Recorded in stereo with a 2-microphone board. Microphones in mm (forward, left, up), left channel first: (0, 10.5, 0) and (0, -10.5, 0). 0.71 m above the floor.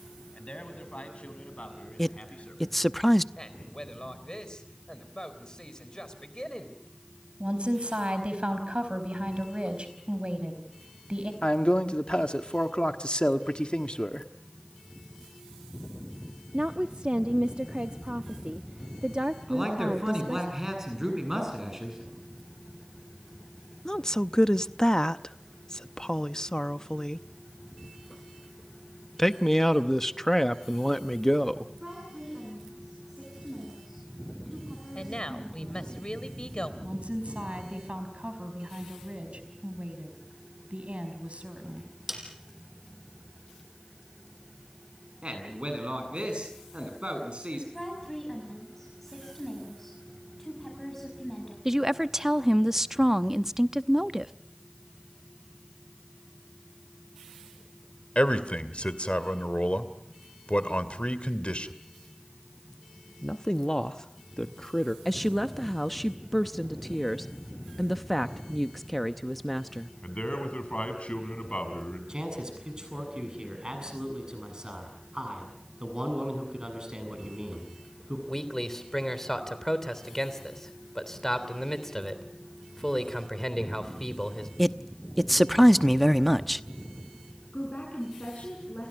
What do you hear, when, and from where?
0.3 s a man speaking: 70° left (ahead or behind), 4.5 m; by 2.8 s 80° left, 6.5 m
2.0 s a man speaking: 5° left (ahead or behind), 0.6 m
3.4 s a man speaking: 35° left (ahead or behind), 4 m
7.4 s a woman speaking: 65° right (ahead or behind), 4.5 m
11.4 s a man speaking: 55° left (ahead or behind), 1.4 m
16.5 s a woman speaking: 60° right (ahead or behind), 0.8 m
19.5 s a man speaking: 25° right (ahead or behind), 8 m
23.9 s a woman speaking: 30° left (ahead or behind), 0.6 m
29.2 s a man speaking: 20° left (ahead or behind), 1.0 m
31.8 s a woman speaking: 25° right (ahead or behind), 8 m
35.0 s a woman speaking: 45° left (ahead or behind), 2.5 m
36.8 s a woman speaking: 80° right, 4 m
42.1 s a snare drum: 15° right (ahead or behind), 5.5 m
45.2 s a man speaking: 60° right (ahead or behind), 8 m
47.7 s a woman speaking: 15° left (ahead or behind), 6.5 m
51.6 s a woman speaking: 20° right (ahead or behind), 0.8 m
58.1 s a man speaking: 75° left (ahead or behind), 2 m
63.2 s a man speaking: 35° left (ahead or behind), 0.9 m
65.0 s a woman speaking: 5° left (ahead or behind), 0.8 m
70.0 s a man speaking: 75° left (ahead or behind), 4.5 m
72.1 s a man speaking: 35° right (ahead or behind), 7.5 m
78.3 s a man speaking: 15° left (ahead or behind), 3 m
84.6 s a man speaking: centre (ahead or behind), 0.9 m
87.5 s a woman speaking: 75° left (ahead or behind), 6.5 m